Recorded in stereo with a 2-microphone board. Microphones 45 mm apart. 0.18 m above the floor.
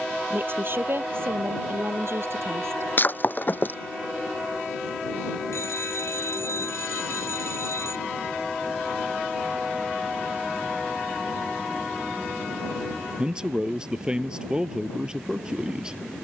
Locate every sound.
0.3 s a woman speaking: 50° right (ahead or behind); by 2.9 s 70° right (ahead or behind)
3.0 s breaking glass: 40° left (ahead or behind)
5.5 s a bell: 75° left (ahead or behind)
13.2 s a man speaking: 20° right (ahead or behind)